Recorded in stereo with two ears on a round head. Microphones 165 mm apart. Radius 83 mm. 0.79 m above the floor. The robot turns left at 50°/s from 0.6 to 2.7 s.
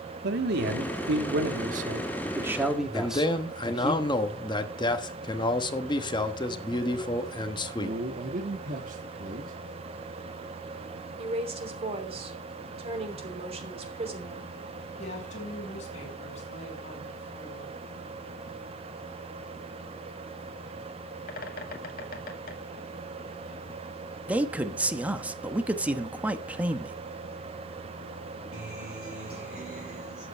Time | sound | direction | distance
0.2 | a man speaking | 70° right | 1.8 m
2.9 | a man speaking | 25° left (ahead or behind) | 1.2 m
7.8 | a man speaking | 45° right (ahead or behind) | 1.6 m
11.2 | a woman speaking | 35° right (ahead or behind) | 3 m
15.0 | a woman speaking | 40° left (ahead or behind) | 4.5 m
21.3 | a bird | 50° left (ahead or behind) | 1.8 m
24.3 | a man speaking | 10° right (ahead or behind) | 1.0 m
28.5 | a guitar | 5° right (ahead or behind) | 9 m